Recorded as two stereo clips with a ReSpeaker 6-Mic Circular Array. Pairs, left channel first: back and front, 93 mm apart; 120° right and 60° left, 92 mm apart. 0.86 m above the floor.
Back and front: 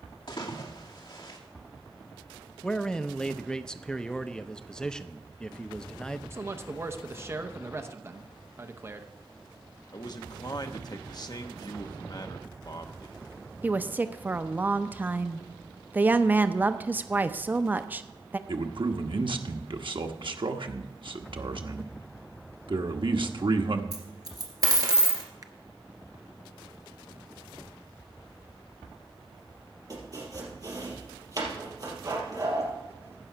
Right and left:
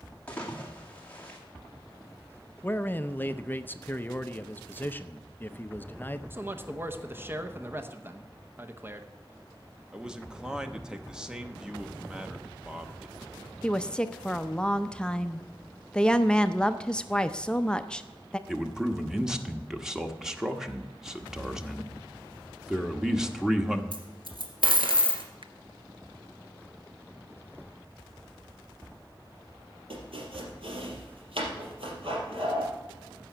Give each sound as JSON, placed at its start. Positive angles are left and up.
{"t": 0.3, "sound": "a splash", "azimuth_deg": 165, "distance_m": 2.0}
{"t": 2.6, "sound": "a man speaking", "azimuth_deg": -110, "distance_m": 0.5}
{"t": 6.3, "sound": "a man speaking", "azimuth_deg": 25, "distance_m": 0.8}
{"t": 9.9, "sound": "a man speaking", "azimuth_deg": 140, "distance_m": 0.9}
{"t": 13.6, "sound": "a woman speaking", "azimuth_deg": -50, "distance_m": 0.6}
{"t": 18.5, "sound": "a man speaking", "azimuth_deg": -25, "distance_m": 1.0}
{"t": 23.9, "sound": "a dropped coin", "azimuth_deg": 45, "distance_m": 2.5}
{"t": 25.4, "sound": "a finger snap", "azimuth_deg": 50, "distance_m": 0.7}
{"t": 29.9, "sound": "chopping", "azimuth_deg": 50, "distance_m": 3.5}